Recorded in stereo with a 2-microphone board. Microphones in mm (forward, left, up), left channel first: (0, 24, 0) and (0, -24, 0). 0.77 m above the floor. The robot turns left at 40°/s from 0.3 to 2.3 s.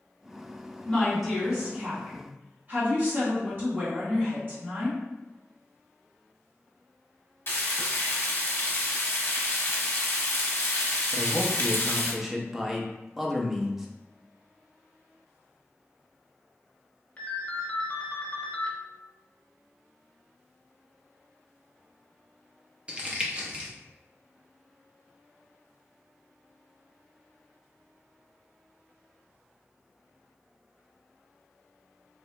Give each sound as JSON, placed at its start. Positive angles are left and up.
{"t": 0.8, "sound": "a woman speaking", "azimuth_deg": 5, "distance_m": 1.9}
{"t": 7.5, "sound": "frying", "side_deg": 50, "distance_m": 0.8}
{"t": 11.1, "sound": "a man speaking", "side_deg": -5, "distance_m": 0.6}
{"t": 17.2, "sound": "a ringtone", "side_deg": 30, "distance_m": 0.8}
{"t": 22.9, "sound": "crumpling", "side_deg": -25, "distance_m": 0.6}